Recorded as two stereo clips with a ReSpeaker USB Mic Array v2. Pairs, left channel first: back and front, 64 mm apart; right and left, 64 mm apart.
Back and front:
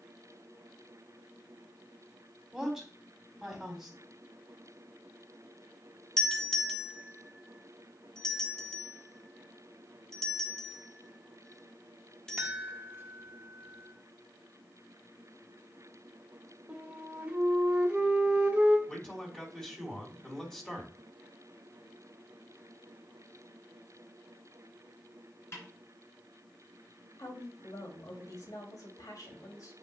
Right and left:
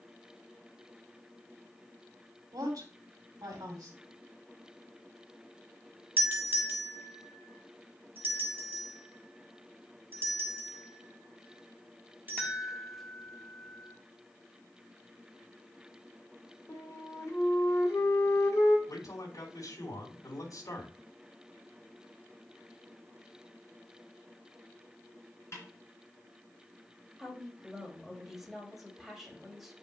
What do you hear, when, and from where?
2.5 s a woman speaking: 85° left, 3 m
6.2 s a doorbell: 110° left, 1.6 m
12.4 s a chime: straight ahead, 1.1 m
16.7 s a flute: 65° right, 1.9 m
18.9 s a man speaking: 100° right, 2.5 m
25.5 s a snare drum: 135° right, 3 m
27.2 s a woman speaking: 175° left, 2.5 m